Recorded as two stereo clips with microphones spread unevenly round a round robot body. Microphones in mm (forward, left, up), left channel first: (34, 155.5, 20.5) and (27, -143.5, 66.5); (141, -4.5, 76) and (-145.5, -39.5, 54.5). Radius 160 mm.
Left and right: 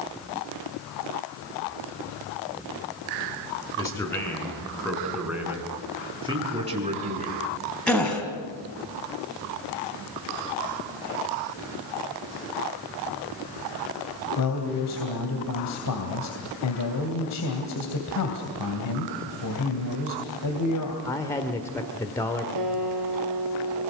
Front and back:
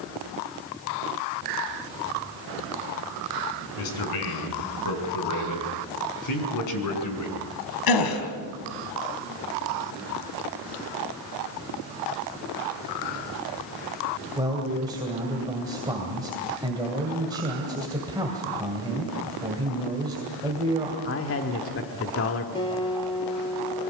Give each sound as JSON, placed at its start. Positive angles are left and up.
{"t": 3.8, "sound": "a man speaking", "azimuth_deg": 10, "distance_m": 5.5}
{"t": 7.9, "sound": "a gasp", "azimuth_deg": 5, "distance_m": 3.0}
{"t": 14.4, "sound": "a man speaking", "azimuth_deg": 110, "distance_m": 2.5}
{"t": 21.1, "sound": "a man speaking", "azimuth_deg": 20, "distance_m": 1.6}
{"t": 22.6, "sound": "a guitar", "azimuth_deg": -70, "distance_m": 5.5}